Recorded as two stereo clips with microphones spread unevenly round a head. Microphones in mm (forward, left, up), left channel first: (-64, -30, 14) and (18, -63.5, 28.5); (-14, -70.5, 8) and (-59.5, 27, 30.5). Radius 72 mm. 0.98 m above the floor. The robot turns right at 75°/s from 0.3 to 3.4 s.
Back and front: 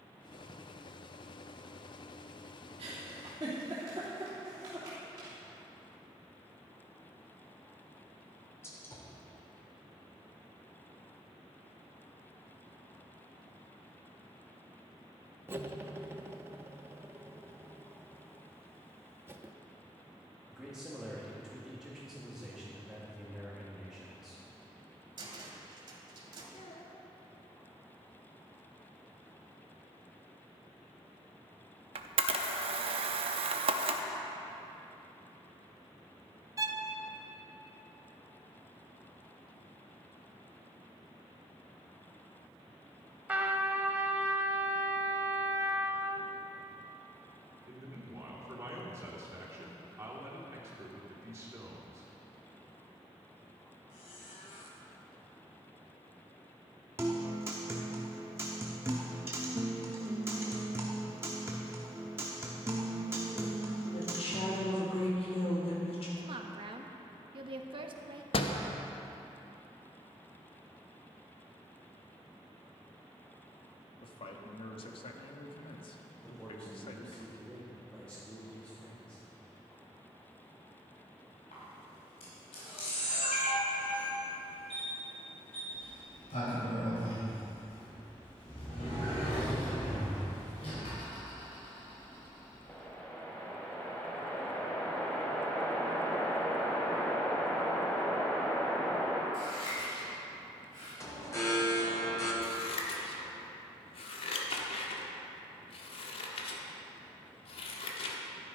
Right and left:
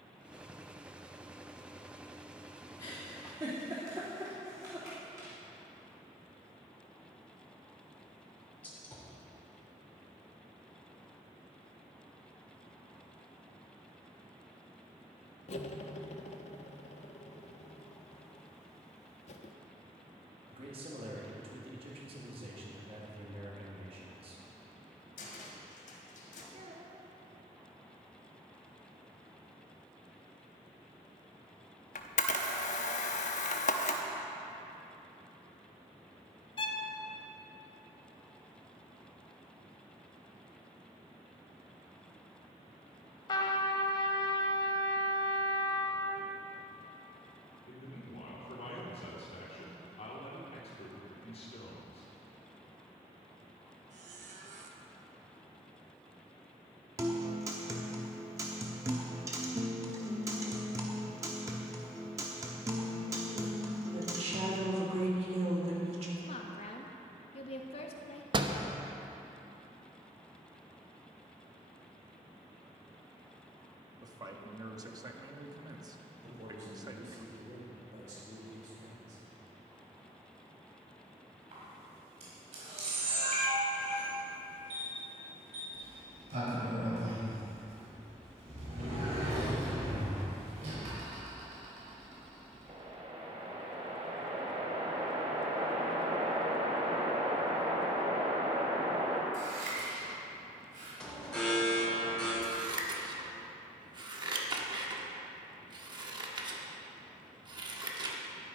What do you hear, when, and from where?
2.8 s a giggle: straight ahead, 3 m; by 5.3 s 45° left, 3 m
8.6 s a gunshot: 140° right, 3 m
15.5 s cutlery clinking: 85° right, 0.9 m
20.5 s a man speaking: 65° left, 2.0 m
25.2 s a cupboard door: 50° right, 2 m
26.5 s a child speaking: 140° left, 1.5 m
31.9 s a camera shutter: 25° right, 0.7 m
36.6 s a violin: 75° right, 1.0 m
43.3 s a trumpet: 35° right, 0.8 m
47.7 s a man speaking: 80° right, 3 m
53.9 s a squeak: 110° left, 1.2 m
57.0 s a guitar: 50° left, 0.9 m
63.9 s a woman speaking: 140° left, 3.5 m
66.2 s a woman speaking: 45° right, 1.3 m
68.3 s a door slam: 160° left, 0.8 m
74.0 s a man speaking: 170° left, 1.4 m
76.2 s a man speaking: 75° left, 3.5 m
81.5 s a camera shutter: 125° left, 4.5 m
85.7 s a sliding door: 125° left, 5 m
92.7 s a whoosh: 75° left, 1.3 m
99.3 s scissors: 100° left, 4.5 m
101.0 s an alarm: 150° right, 3.5 m
102.4 s scissors: 160° left, 1.6 m